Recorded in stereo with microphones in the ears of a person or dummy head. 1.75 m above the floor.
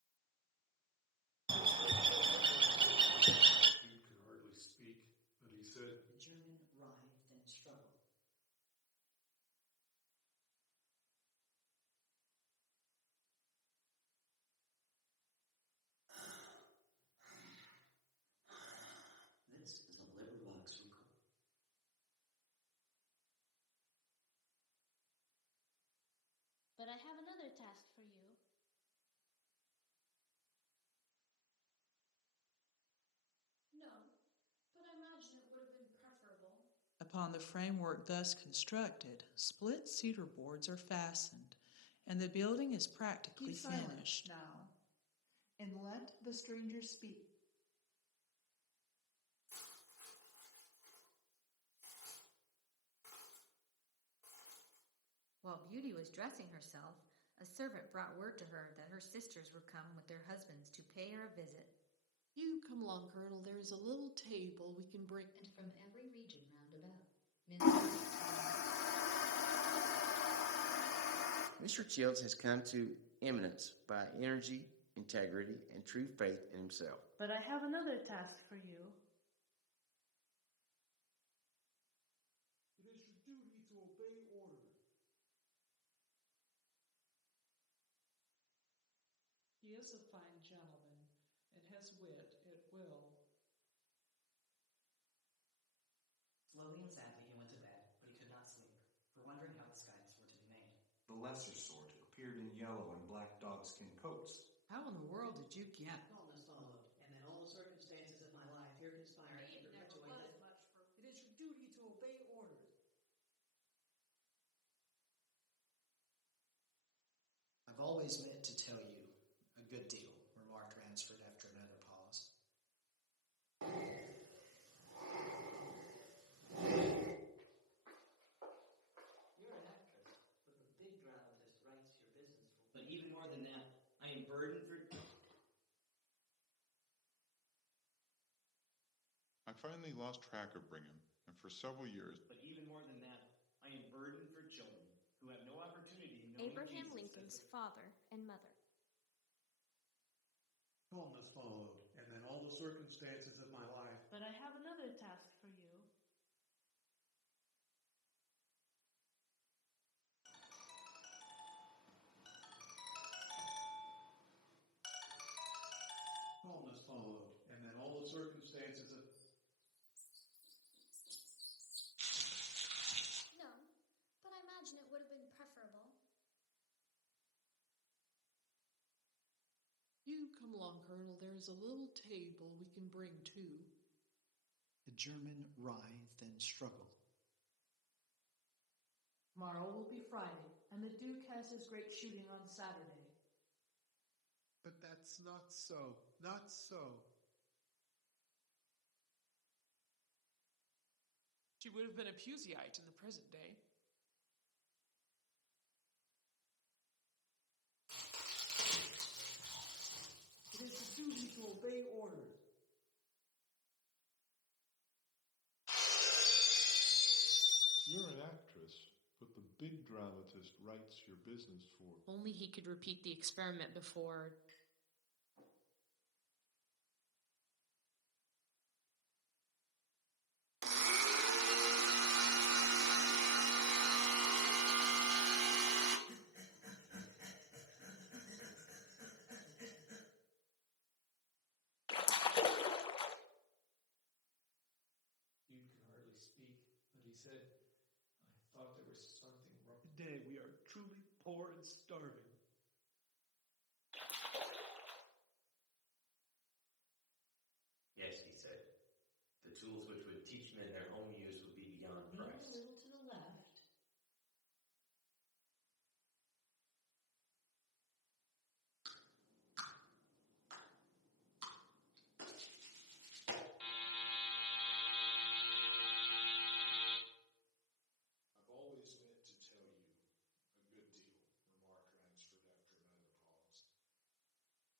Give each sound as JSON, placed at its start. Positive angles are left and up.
{"t": 1.5, "sound": "a bird", "side_deg": -25, "distance_m": 0.6}
{"t": 3.8, "sound": "a man speaking", "side_deg": 0, "distance_m": 4.5}
{"t": 6.1, "sound": "a man speaking", "side_deg": -35, "distance_m": 3.5}
{"t": 16.1, "sound": "a gasp", "side_deg": -65, "distance_m": 1.6}
{"t": 19.5, "sound": "a man speaking", "side_deg": -80, "distance_m": 4.0}
{"t": 26.8, "sound": "a woman speaking", "side_deg": 30, "distance_m": 1.1}
{"t": 33.7, "sound": "a woman speaking", "side_deg": -30, "distance_m": 4.0}
{"t": 37.0, "sound": "a woman speaking", "side_deg": 70, "distance_m": 0.6}
{"t": 43.4, "sound": "a woman speaking", "side_deg": 20, "distance_m": 1.5}
{"t": 49.5, "sound": "cutlery clinking", "side_deg": -15, "distance_m": 4.0}
{"t": 55.4, "sound": "a woman speaking", "side_deg": -60, "distance_m": 0.7}
{"t": 62.4, "sound": "a woman speaking", "side_deg": -65, "distance_m": 0.7}
{"t": 65.3, "sound": "a woman speaking", "side_deg": 35, "distance_m": 2.0}
{"t": 67.6, "sound": "a toilet flushing", "side_deg": 50, "distance_m": 0.9}
{"t": 71.6, "sound": "a man speaking", "side_deg": -70, "distance_m": 0.5}
{"t": 77.2, "sound": "a woman speaking", "side_deg": -10, "distance_m": 1.2}
{"t": 82.8, "sound": "a man speaking", "side_deg": -45, "distance_m": 1.2}
{"t": 89.6, "sound": "a woman speaking", "side_deg": -20, "distance_m": 2.0}
{"t": 96.5, "sound": "a man speaking", "side_deg": -65, "distance_m": 3.5}
{"t": 101.1, "sound": "a man speaking", "side_deg": -15, "distance_m": 1.6}
{"t": 104.7, "sound": "a woman speaking", "side_deg": -65, "distance_m": 1.0}
{"t": 106.1, "sound": "a man speaking", "side_deg": -35, "distance_m": 3.5}
{"t": 109.4, "sound": "a woman speaking", "side_deg": -85, "distance_m": 2.5}
{"t": 111.0, "sound": "a man speaking", "side_deg": -55, "distance_m": 1.4}
{"t": 117.7, "sound": "a man speaking", "side_deg": -85, "distance_m": 1.7}
{"t": 123.6, "sound": "breathing", "side_deg": -75, "distance_m": 1.4}
{"t": 127.4, "sound": "footsteps", "side_deg": -30, "distance_m": 5.0}
{"t": 129.4, "sound": "a man speaking", "side_deg": -80, "distance_m": 4.5}
{"t": 132.7, "sound": "a man speaking", "side_deg": -80, "distance_m": 3.0}
{"t": 134.9, "sound": "a thud", "side_deg": -30, "distance_m": 5.5}
{"t": 139.5, "sound": "a man speaking", "side_deg": 10, "distance_m": 0.7}
{"t": 142.3, "sound": "a man speaking", "side_deg": -15, "distance_m": 2.5}
{"t": 146.4, "sound": "a woman speaking", "side_deg": 50, "distance_m": 0.6}
{"t": 150.9, "sound": "a man speaking", "side_deg": -15, "distance_m": 1.6}
{"t": 154.1, "sound": "a woman speaking", "side_deg": 15, "distance_m": 1.5}
{"t": 160.2, "sound": "a ringtone", "side_deg": -5, "distance_m": 2.0}
{"t": 166.4, "sound": "a man speaking", "side_deg": -35, "distance_m": 2.0}
{"t": 169.1, "sound": "a bird", "side_deg": -20, "distance_m": 5.0}
{"t": 172.0, "sound": "crumpling", "side_deg": -30, "distance_m": 1.2}
{"t": 173.3, "sound": "a woman speaking", "side_deg": 80, "distance_m": 1.1}
{"t": 180.1, "sound": "a woman speaking", "side_deg": -50, "distance_m": 0.9}
{"t": 184.9, "sound": "a man speaking", "side_deg": -45, "distance_m": 0.7}
{"t": 189.3, "sound": "a woman speaking", "side_deg": -25, "distance_m": 2.0}
{"t": 194.6, "sound": "a man speaking", "side_deg": -65, "distance_m": 0.6}
{"t": 201.6, "sound": "a woman speaking", "side_deg": -85, "distance_m": 0.6}
{"t": 207.9, "sound": "a crack", "side_deg": -50, "distance_m": 3.0}
{"t": 210.5, "sound": "a man speaking", "side_deg": -25, "distance_m": 2.5}
{"t": 215.7, "sound": "breaking glass", "side_deg": 25, "distance_m": 2.5}
{"t": 217.9, "sound": "a man speaking", "side_deg": 30, "distance_m": 0.8}
{"t": 222.1, "sound": "a woman speaking", "side_deg": -55, "distance_m": 0.5}
{"t": 224.5, "sound": "tapping", "side_deg": -45, "distance_m": 4.5}
{"t": 230.6, "sound": "a blender", "side_deg": -65, "distance_m": 1.0}
{"t": 236.1, "sound": "breathing", "side_deg": -20, "distance_m": 2.5}
{"t": 241.9, "sound": "a splash", "side_deg": 20, "distance_m": 0.6}
{"t": 245.5, "sound": "a man speaking", "side_deg": -25, "distance_m": 5.0}
{"t": 249.8, "sound": "a man speaking", "side_deg": -50, "distance_m": 0.9}
{"t": 253.9, "sound": "a splash", "side_deg": -5, "distance_m": 0.9}
{"t": 258.0, "sound": "a man speaking", "side_deg": -65, "distance_m": 4.0}
{"t": 262.1, "sound": "a woman speaking", "side_deg": 20, "distance_m": 3.0}
{"t": 268.9, "sound": "a clap", "side_deg": -60, "distance_m": 3.5}
{"t": 273.6, "sound": "a buzzer", "side_deg": -5, "distance_m": 4.5}
{"t": 278.4, "sound": "a man speaking", "side_deg": -45, "distance_m": 3.5}